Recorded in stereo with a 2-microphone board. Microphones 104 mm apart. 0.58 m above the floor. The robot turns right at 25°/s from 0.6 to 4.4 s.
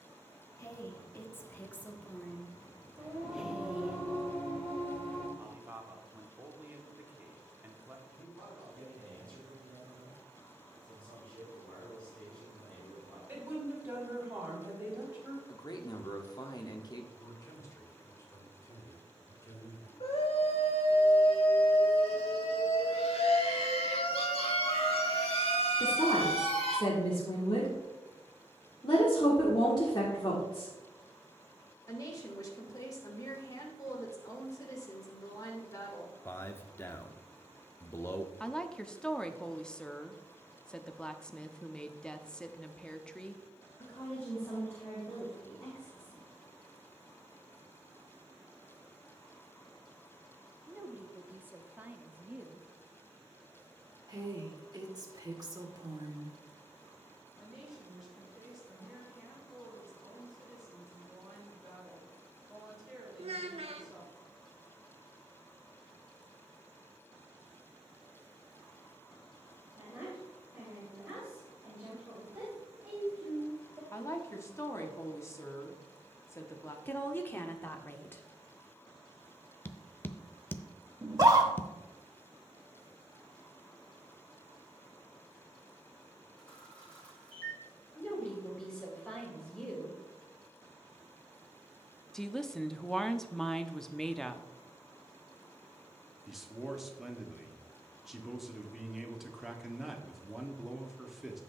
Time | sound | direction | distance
0.6 | a woman speaking | 120° left | 1.4 m
3.0 | singing | 20° right | 3.5 m
5.4 | a man speaking | 20° right (ahead or behind) | 1.4 m
8.1 | a man speaking | 10° left (ahead or behind) | 4.5 m
13.3 | a woman speaking | 15° right (ahead or behind) | 4.5 m
15.5 | a man speaking | 40° left (ahead or behind) | 1.0 m
17.2 | a man speaking | 30° left (ahead or behind) | 2.5 m
20.0 | a scream | 70° left (ahead or behind) | 3 m
25.8 | a woman speaking | 45° left (ahead or behind) | 1.8 m
31.9 | a woman speaking | 35° left (ahead or behind) | 2.5 m
36.2 | a man speaking | 25° left (ahead or behind) | 0.8 m
38.4 | a woman speaking | 10° left (ahead or behind) | 0.7 m
43.8 | a woman speaking | 20° left (ahead or behind) | 2.5 m
50.7 | a woman speaking | 20° right (ahead or behind) | 0.8 m
54.1 | a woman speaking | 40° right (ahead or behind) | 1.8 m
57.4 | a woman speaking | 5° right (ahead or behind) | 5 m
63.2 | a child speaking | 70° right (ahead or behind) | 1.1 m
69.8 | a woman speaking | 20° right (ahead or behind) | 3.5 m
73.9 | a woman speaking | 25° left (ahead or behind) | 1.3 m
76.8 | a woman speaking | 20° left (ahead or behind) | 1.2 m
79.7 | tapping | 20° left (ahead or behind) | 0.5 m
81.0 | a scream | 35° right (ahead or behind) | 1.3 m
86.4 | a camera shutter | 10° left (ahead or behind) | 5 m
88.0 | a woman speaking | 10° left (ahead or behind) | 3 m
92.1 | a woman speaking | 5° left (ahead or behind) | 0.6 m
96.3 | a man speaking | centre (ahead or behind) | 1.1 m